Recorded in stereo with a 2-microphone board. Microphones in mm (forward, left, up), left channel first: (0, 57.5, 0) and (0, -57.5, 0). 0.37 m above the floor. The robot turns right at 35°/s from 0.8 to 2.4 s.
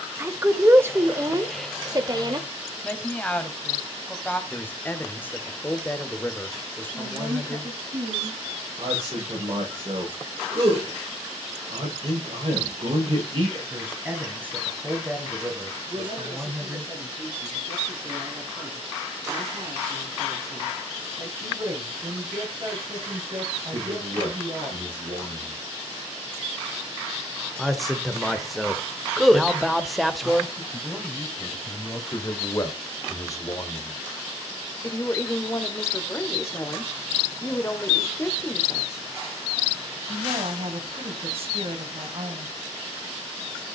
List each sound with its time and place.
0.2 s a woman speaking: 145° right, 1.0 m; by 2.5 s 90° right, 1.0 m
2.8 s a woman speaking: 10° left (ahead or behind), 1.8 m
4.5 s a man speaking: 15° left (ahead or behind), 1.3 m
6.9 s a woman speaking: 60° right (ahead or behind), 8.5 m
8.8 s a man speaking: 50° right (ahead or behind), 9 m
13.7 s a man speaking: 15° right (ahead or behind), 3.5 m
15.9 s a man speaking: 50° right (ahead or behind), 4 m
21.4 s a man speaking: 45° right (ahead or behind), 6 m
23.7 s a man speaking: 55° right (ahead or behind), 7 m
27.6 s a man speaking: centre (ahead or behind), 0.9 m
29.3 s a man speaking: centre (ahead or behind), 1.0 m
30.7 s a man speaking: 10° left (ahead or behind), 1.9 m
32.1 s a man speaking: 30° left (ahead or behind), 1.2 m
34.8 s a woman speaking: 25° left (ahead or behind), 1.1 m
40.1 s a woman speaking: 55° right (ahead or behind), 2.5 m